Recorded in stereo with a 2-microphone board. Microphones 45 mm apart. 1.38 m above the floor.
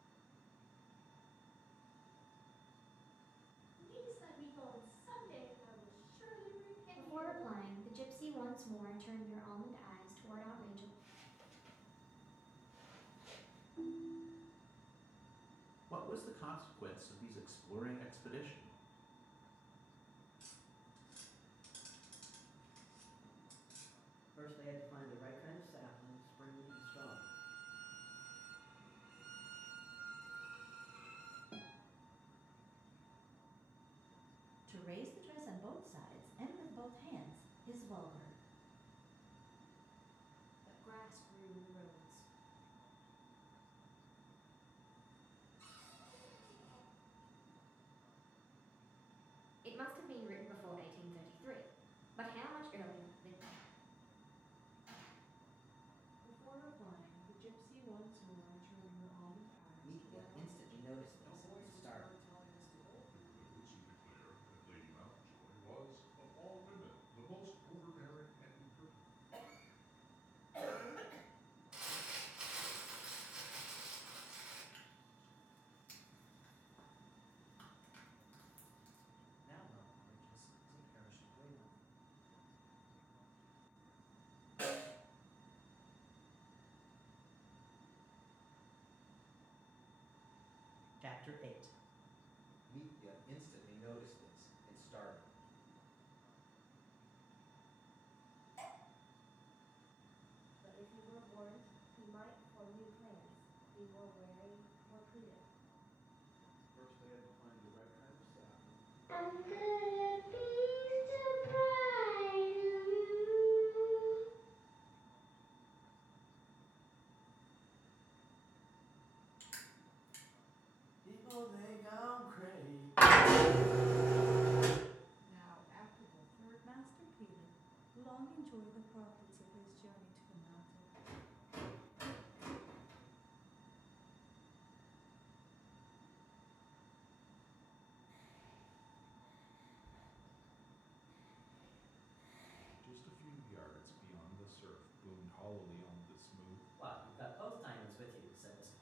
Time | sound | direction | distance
3.8 | a woman speaking | 40° left (ahead or behind) | 1.9 m
7.0 | a woman speaking | 20° left (ahead or behind) | 0.9 m
11.0 | footsteps | 5° right (ahead or behind) | 1.4 m
13.8 | a ringtone | 40° left (ahead or behind) | 1.8 m
15.9 | a man speaking | 40° left (ahead or behind) | 0.6 m
20.4 | tapping | 20° left (ahead or behind) | 1.2 m
24.4 | a man speaking | 45° left (ahead or behind) | 1.0 m
26.7 | a violin | 15° right (ahead or behind) | 1.6 m
31.5 | a guitar | 30° right (ahead or behind) | 0.6 m
34.7 | a woman speaking | 60° right (ahead or behind) | 0.9 m
40.6 | a woman speaking | 70° left (ahead or behind) | 0.9 m
45.6 | a cupboard door | 65° left (ahead or behind) | 1.9 m
49.6 | a woman speaking | 30° right (ahead or behind) | 0.9 m
53.4 | a gunshot | 30° right (ahead or behind) | 1.3 m
56.2 | a woman speaking | 50° left (ahead or behind) | 0.8 m
59.8 | a man speaking | 25° left (ahead or behind) | 0.5 m
61.2 | a man speaking | 60° left (ahead or behind) | 0.9 m
63.1 | a man speaking | 75° left (ahead or behind) | 1.2 m
69.3 | a cough | 30° left (ahead or behind) | 1.7 m
71.7 | crumpling | 10° right (ahead or behind) | 1.5 m
74.7 | tearing paper | 35° left (ahead or behind) | 1.0 m
79.4 | a man speaking | 50° left (ahead or behind) | 1.1 m
84.6 | a snare drum | 35° left (ahead or behind) | 1.8 m
91.0 | a man speaking | 25° right (ahead or behind) | 0.6 m
92.7 | a man speaking | 55° left (ahead or behind) | 2.0 m
98.6 | dripping | 70° left (ahead or behind) | 1.7 m
100.6 | a woman speaking | 10° left (ahead or behind) | 1.0 m
106.8 | a man speaking | 25° left (ahead or behind) | 1.2 m
109.1 | singing | 50° left (ahead or behind) | 0.6 m
119.4 | crushing | 50° left (ahead or behind) | 0.9 m
121.0 | singing | 25° left (ahead or behind) | 1.6 m
123.0 | a drill | 40° left (ahead or behind) | 1.0 m
125.3 | a woman speaking | 45° right (ahead or behind) | 1.2 m
126.6 | a woman speaking | 5° left (ahead or behind) | 0.6 m
130.9 | a rattle | 60° left (ahead or behind) | 1.8 m
138.1 | whispering | 40° left (ahead or behind) | 1.2 m
142.8 | a man speaking | 45° left (ahead or behind) | 0.6 m
146.8 | a man speaking | 35° left (ahead or behind) | 1.8 m